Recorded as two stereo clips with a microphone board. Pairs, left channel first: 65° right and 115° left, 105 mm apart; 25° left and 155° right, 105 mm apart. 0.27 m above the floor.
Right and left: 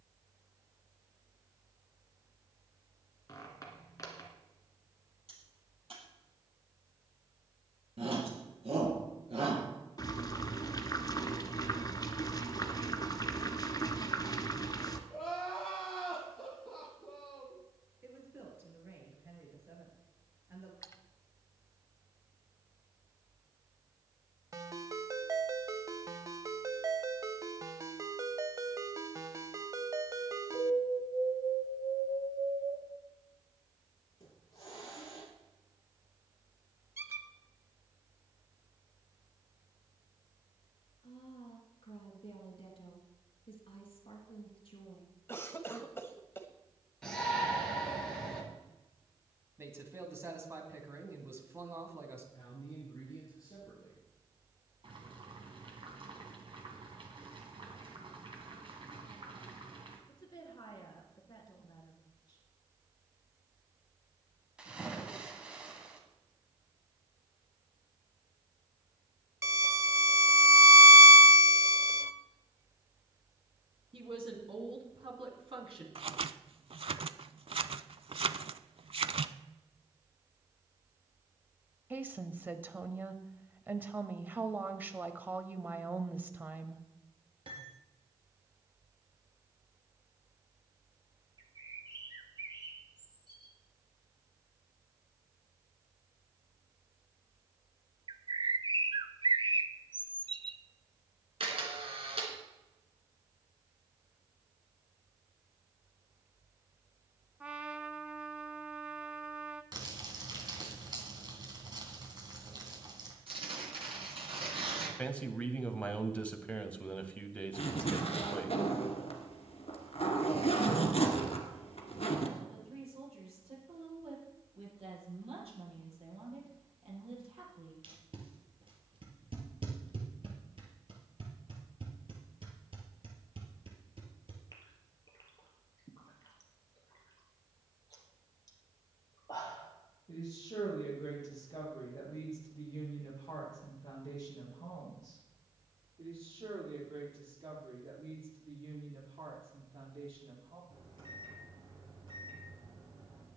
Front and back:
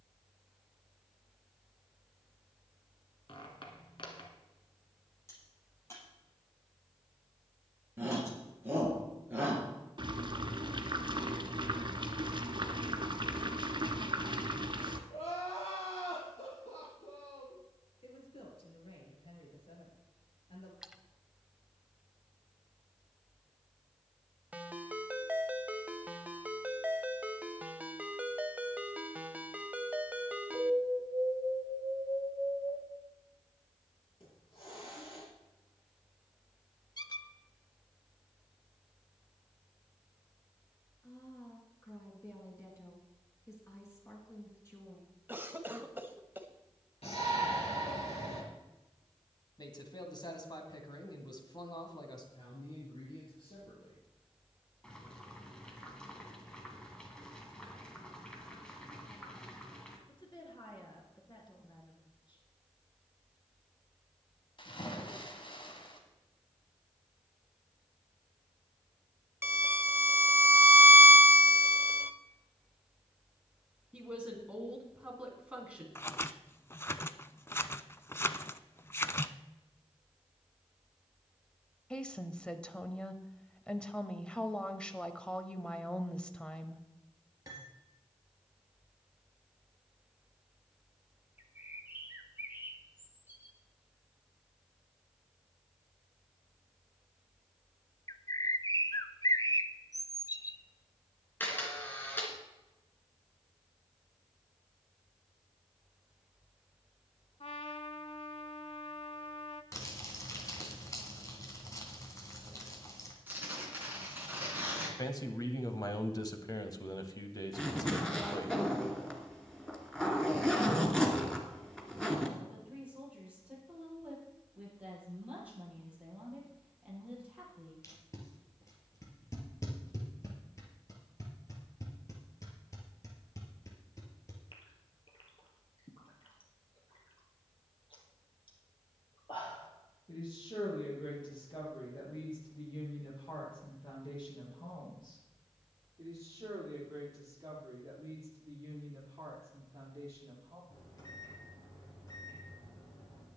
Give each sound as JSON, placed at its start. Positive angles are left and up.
{"t": 3.3, "sound": "a squeak", "azimuth_deg": -10, "distance_m": 2.0}
{"t": 5.3, "sound": "a crack", "azimuth_deg": 85, "distance_m": 5.5}
{"t": 8.0, "sound": "a shout", "azimuth_deg": 135, "distance_m": 4.0}
{"t": 10.0, "sound": "boiling", "azimuth_deg": -120, "distance_m": 1.2}
{"t": 15.1, "sound": "crying", "azimuth_deg": 20, "distance_m": 5.0}
{"t": 18.0, "sound": "a woman speaking", "azimuth_deg": 45, "distance_m": 4.5}
{"t": 20.8, "sound": "a splash", "azimuth_deg": -80, "distance_m": 0.7}
{"t": 24.5, "sound": "a ringtone", "azimuth_deg": 135, "distance_m": 0.6}
{"t": 30.5, "sound": "an alarm", "azimuth_deg": -60, "distance_m": 2.5}
{"t": 34.2, "sound": "a hiss", "azimuth_deg": -20, "distance_m": 6.5}
{"t": 37.0, "sound": "a squeak", "azimuth_deg": 55, "distance_m": 0.7}
{"t": 41.0, "sound": "a woman speaking", "azimuth_deg": -40, "distance_m": 3.0}
{"t": 45.3, "sound": "a cough", "azimuth_deg": -110, "distance_m": 1.5}
{"t": 47.0, "sound": "a shout", "azimuth_deg": 15, "distance_m": 4.5}
{"t": 49.6, "sound": "a man speaking", "azimuth_deg": 55, "distance_m": 2.5}
{"t": 52.3, "sound": "a man speaking", "azimuth_deg": -15, "distance_m": 4.0}
{"t": 54.8, "sound": "boiling", "azimuth_deg": 100, "distance_m": 2.5}
{"t": 60.1, "sound": "a woman speaking", "azimuth_deg": -20, "distance_m": 3.5}
{"t": 64.6, "sound": "a splash", "azimuth_deg": 35, "distance_m": 2.0}
{"t": 69.4, "sound": "a violin", "azimuth_deg": 150, "distance_m": 0.5}
{"t": 73.9, "sound": "a woman speaking", "azimuth_deg": 125, "distance_m": 3.0}
{"t": 76.0, "sound": "scissors", "azimuth_deg": 85, "distance_m": 0.5}
{"t": 81.9, "sound": "a woman speaking", "azimuth_deg": 85, "distance_m": 1.0}
{"t": 87.5, "sound": "cutlery clinking", "azimuth_deg": 150, "distance_m": 3.5}
{"t": 91.4, "sound": "a bird", "azimuth_deg": 140, "distance_m": 1.6}
{"t": 98.1, "sound": "a bird", "azimuth_deg": 75, "distance_m": 0.7}
{"t": 101.4, "sound": "a camera shutter", "azimuth_deg": 90, "distance_m": 3.0}
{"t": 107.4, "sound": "a trumpet", "azimuth_deg": 35, "distance_m": 0.8}
{"t": 109.7, "sound": "crumpling", "azimuth_deg": 75, "distance_m": 3.0}
{"t": 113.3, "sound": "tearing paper", "azimuth_deg": 130, "distance_m": 3.0}
{"t": 115.0, "sound": "a man speaking", "azimuth_deg": 0, "distance_m": 1.3}
{"t": 117.5, "sound": "a zipper", "azimuth_deg": -60, "distance_m": 2.0}
{"t": 122.4, "sound": "a woman speaking", "azimuth_deg": 125, "distance_m": 7.0}
{"t": 127.8, "sound": "tape being pulled", "azimuth_deg": 80, "distance_m": 3.0}
{"t": 134.5, "sound": "a gasp", "azimuth_deg": -15, "distance_m": 3.0}
{"t": 140.1, "sound": "a woman speaking", "azimuth_deg": -15, "distance_m": 6.5}
{"t": 146.0, "sound": "a woman speaking", "azimuth_deg": 140, "distance_m": 7.0}
{"t": 150.7, "sound": "a microwave", "azimuth_deg": 75, "distance_m": 5.5}